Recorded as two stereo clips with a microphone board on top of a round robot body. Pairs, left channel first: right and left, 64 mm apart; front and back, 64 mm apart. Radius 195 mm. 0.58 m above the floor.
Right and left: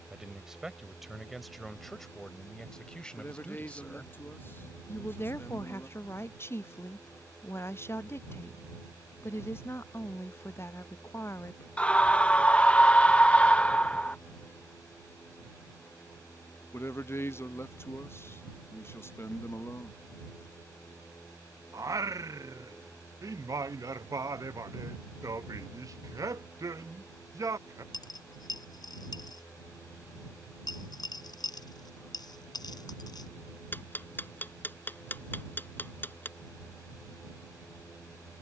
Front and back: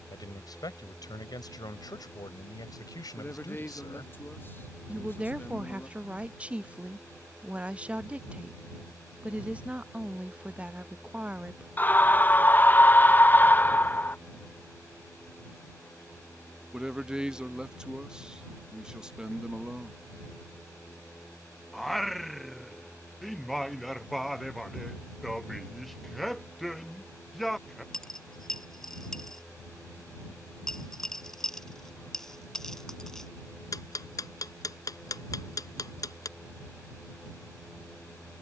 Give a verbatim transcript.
I didn't expect you would turn against your own church warden in the execution of his Whatever duties, days are sir. left to us, You we will shall spend therefore have well to up. write chiefly what I shall dictate, but it is not only for that I require it. Whatever days are left to us, we shall spend them alone. Arr! In meiner Badewanne, da bin ich Captain. Ja, Captain.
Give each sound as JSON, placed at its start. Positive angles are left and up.
{"t": 0.1, "sound": "a man speaking", "azimuth_deg": 10}
{"t": 3.2, "sound": "a man speaking", "azimuth_deg": -45}
{"t": 4.9, "sound": "a woman speaking", "azimuth_deg": -115}
{"t": 11.8, "sound": "a scream", "azimuth_deg": -30}
{"t": 16.7, "sound": "a man speaking", "azimuth_deg": -110}
{"t": 21.7, "sound": "singing", "azimuth_deg": 90}
{"t": 27.9, "sound": "a dropped coin", "azimuth_deg": -85}
{"t": 33.7, "sound": "ticking", "azimuth_deg": -30}